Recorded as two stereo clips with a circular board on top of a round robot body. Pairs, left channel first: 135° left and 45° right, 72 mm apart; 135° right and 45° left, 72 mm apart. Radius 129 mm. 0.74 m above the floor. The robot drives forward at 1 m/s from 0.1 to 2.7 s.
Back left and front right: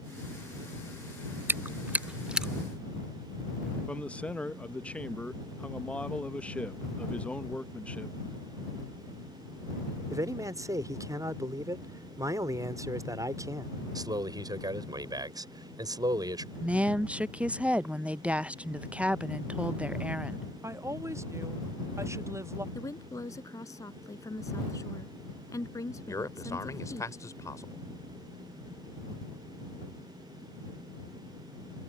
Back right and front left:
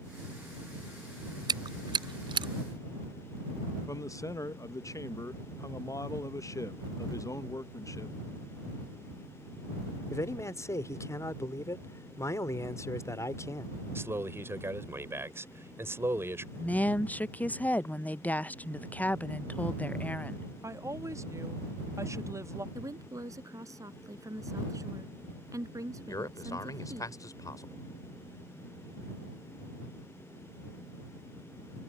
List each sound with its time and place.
1.5 s chewing: 20° left; by 2.5 s 40° left
3.9 s a man speaking: 155° right
10.1 s a man speaking: 85° right
13.9 s a man speaking: 10° right
16.6 s a woman speaking: 95° right
20.6 s a woman speaking: straight ahead
22.8 s a woman speaking: 90° left
26.1 s a man speaking: 175° right